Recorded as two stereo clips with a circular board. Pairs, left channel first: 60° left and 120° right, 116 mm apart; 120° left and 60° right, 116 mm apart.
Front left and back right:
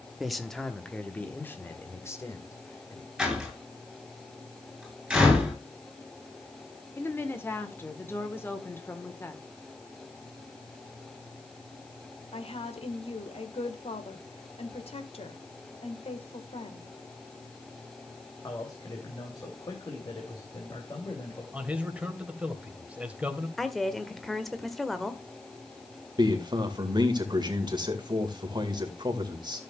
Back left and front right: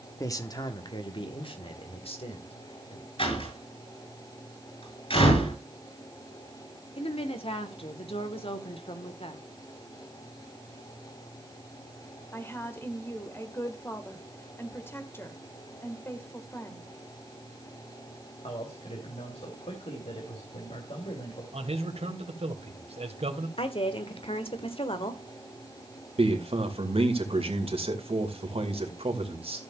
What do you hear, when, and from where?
0.2 s a man speaking: 155° left, 1.3 m; by 3.1 s 115° left, 2.5 m
3.2 s a door slam: 155° left, 7 m
7.0 s a woman speaking: 125° left, 1.7 m
12.3 s a woman speaking: 55° left, 2 m
18.4 s a man speaking: 105° left, 3 m
21.5 s a man speaking: 45° right, 2 m
23.6 s a woman speaking: 150° left, 1.5 m
26.2 s a man speaking: 80° right, 2 m